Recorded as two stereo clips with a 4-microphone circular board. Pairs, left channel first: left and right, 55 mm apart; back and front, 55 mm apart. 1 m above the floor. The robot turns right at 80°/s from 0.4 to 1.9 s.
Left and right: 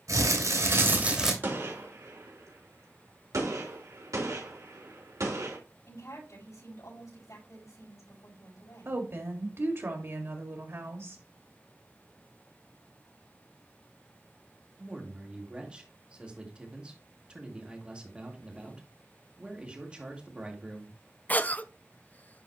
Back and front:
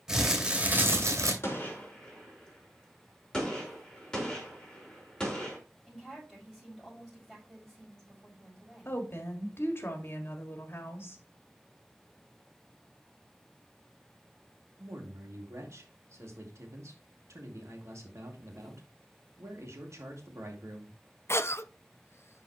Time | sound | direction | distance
0.1 | crumpling | 75° right | 2.5 m
1.4 | a gunshot | 135° right | 3 m
5.9 | a woman speaking | 95° left | 5.5 m
8.8 | a woman speaking | 135° right | 1.7 m
14.8 | a man speaking | 20° right | 2 m
21.3 | a cough | 150° left | 0.6 m